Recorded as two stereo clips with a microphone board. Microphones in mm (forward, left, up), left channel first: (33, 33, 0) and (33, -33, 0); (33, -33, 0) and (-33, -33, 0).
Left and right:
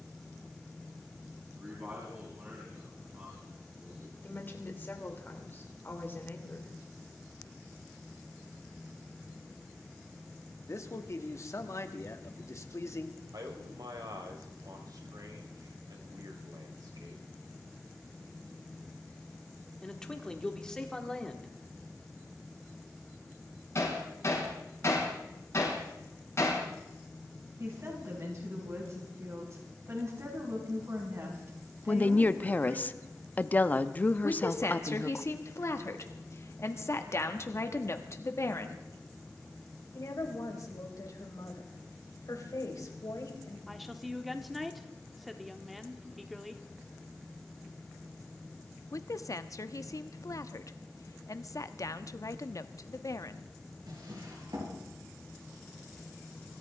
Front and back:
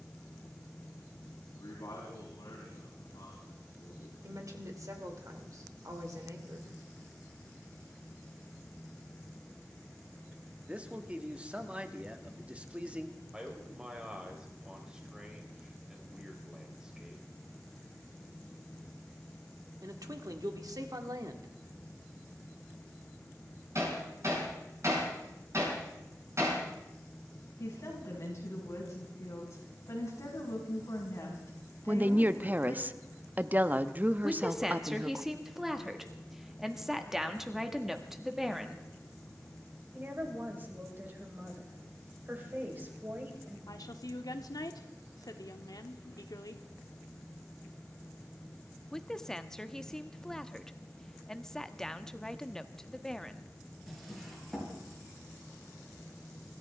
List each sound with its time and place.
1.5 s a man speaking: 30° right, 6.5 m
4.2 s a woman speaking: 150° left, 2.5 m
10.7 s a man speaking: 115° left, 1.4 m
13.3 s a man speaking: 100° right, 3.5 m
19.8 s a man speaking: 170° left, 1.7 m
23.8 s hammering: 135° left, 6.5 m
27.6 s a woman speaking: 45° right, 5.5 m
31.9 s a woman speaking: 135° left, 0.6 m
34.2 s a woman speaking: 95° left, 1.4 m
39.9 s a woman speaking: 120° left, 3.5 m
43.7 s a woman speaking: straight ahead, 1.3 m
48.9 s a woman speaking: 80° left, 0.8 m
53.9 s a drawer: 90° right, 4.5 m